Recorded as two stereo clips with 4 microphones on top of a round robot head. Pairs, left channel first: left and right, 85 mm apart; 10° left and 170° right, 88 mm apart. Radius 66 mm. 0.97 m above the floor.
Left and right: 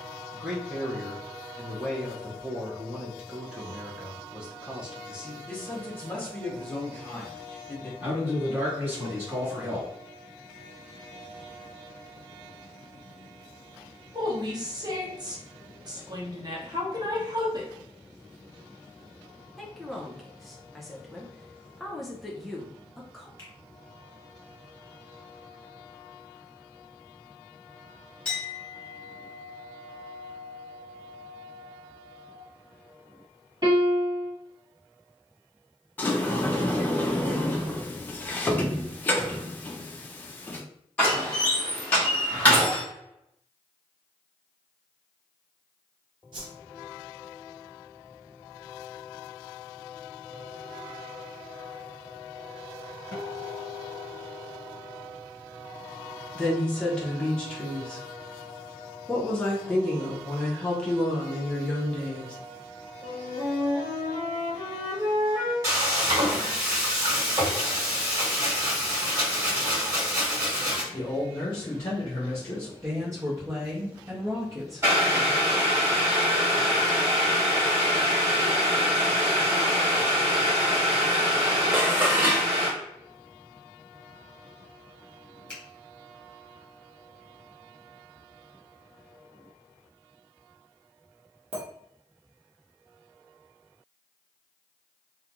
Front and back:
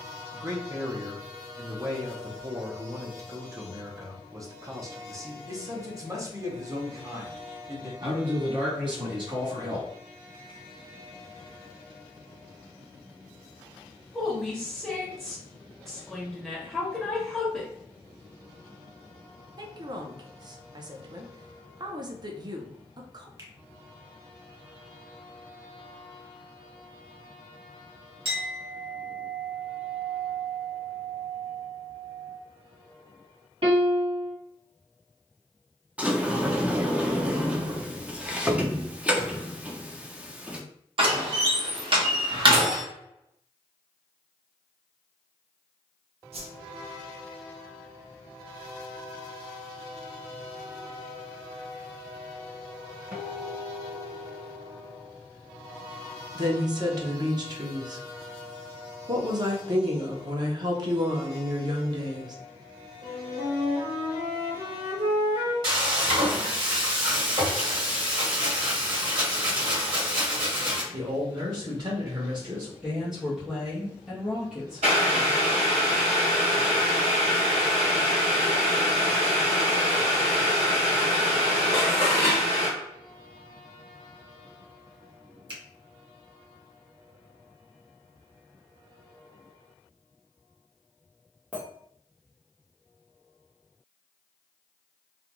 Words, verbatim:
great barrier in the way of the poor who wanted to go to America was the cost of the sea. His subjects must be of his own kind. Out into the darkness when he's called for help. Holy saints! Exclaimed Annette. How can I help it? Take your own case, I said to him. How is it that you, a cop? Then he said to the beech trees, "What was I thinking of when I helped you on in your young days? The old nurse who tended her mistress, bands were playing, and rockets.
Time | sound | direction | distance
0.3 | a man speaking | 165° right | 0.6 m
5.5 | a man speaking | 160° left | 0.9 m
8.0 | a man speaking | 155° right | 1.6 m
14.1 | a woman speaking | 75° right | 0.9 m
19.6 | a woman speaking | straight behind | 0.6 m
23.4 | a finger snap | 150° left | 1.4 m
28.2 | a clink | 170° left | 1.1 m
33.6 | a piano | 140° right | 1.6 m
36.0 | a sliding door | 130° left | 0.5 m
41.0 | a door slam | 165° left | 0.9 m
46.3 | a whoosh | 140° right | 0.5 m
53.1 | a guitar | 125° left | 0.8 m
56.4 | a woman speaking | 165° left | 0.7 m
63.0 | a flute | 165° right | 1.3 m
65.6 | frying | 140° right | 1.6 m
70.9 | a man speaking | 150° left | 0.8 m
72.8 | a woman speaking | 90° right | 0.9 m
74.8 | boiling | 155° right | 1.3 m
81.7 | dishes clattering | 25° right | 0.9 m
85.5 | a finger snap | 170° left | 1.3 m
91.5 | a clink | 90° right | 0.9 m